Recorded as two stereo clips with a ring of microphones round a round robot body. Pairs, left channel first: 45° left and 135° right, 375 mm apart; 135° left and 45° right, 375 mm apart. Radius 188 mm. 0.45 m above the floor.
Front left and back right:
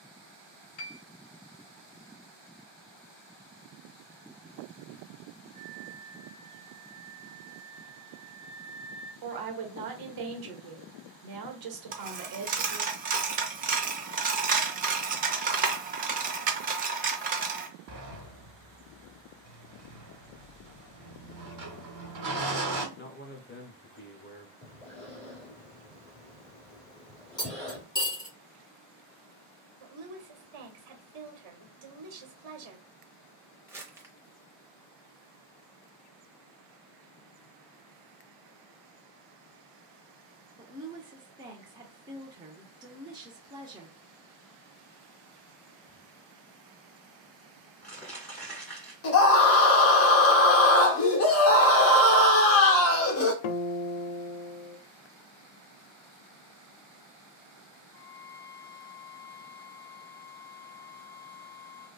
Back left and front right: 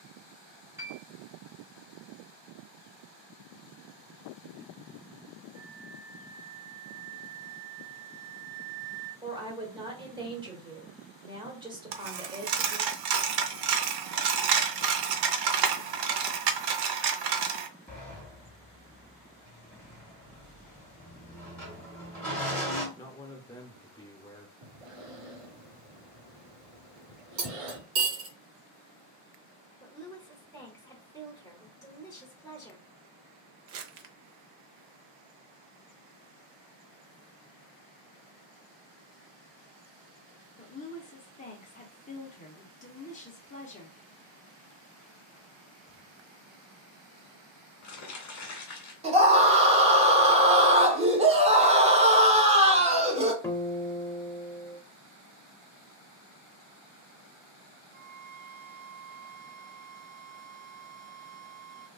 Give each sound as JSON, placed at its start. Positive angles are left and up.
{"t": 0.8, "sound": "a piano", "azimuth_deg": 35, "distance_m": 0.7}
{"t": 5.5, "sound": "a flute", "azimuth_deg": 0, "distance_m": 1.7}
{"t": 9.2, "sound": "a woman speaking", "azimuth_deg": -120, "distance_m": 1.2}
{"t": 11.9, "sound": "a dropped coin", "azimuth_deg": -70, "distance_m": 0.7}
{"t": 17.9, "sound": "a sliding door", "azimuth_deg": -140, "distance_m": 1.9}
{"t": 22.9, "sound": "a man speaking", "azimuth_deg": 65, "distance_m": 0.8}
{"t": 24.6, "sound": "breathing", "azimuth_deg": -30, "distance_m": 2.0}
{"t": 27.4, "sound": "cutlery clinking", "azimuth_deg": -35, "distance_m": 1.9}
{"t": 29.8, "sound": "a woman speaking", "azimuth_deg": -145, "distance_m": 1.7}
{"t": 33.7, "sound": "crumpling", "azimuth_deg": -50, "distance_m": 0.7}
{"t": 40.6, "sound": "a woman speaking", "azimuth_deg": 165, "distance_m": 0.7}
{"t": 45.9, "sound": "crumpling", "azimuth_deg": 130, "distance_m": 1.6}
{"t": 49.0, "sound": "a scream", "azimuth_deg": 20, "distance_m": 0.8}
{"t": 53.4, "sound": "a guitar", "azimuth_deg": 50, "distance_m": 0.5}
{"t": 57.9, "sound": "a violin", "azimuth_deg": -20, "distance_m": 1.7}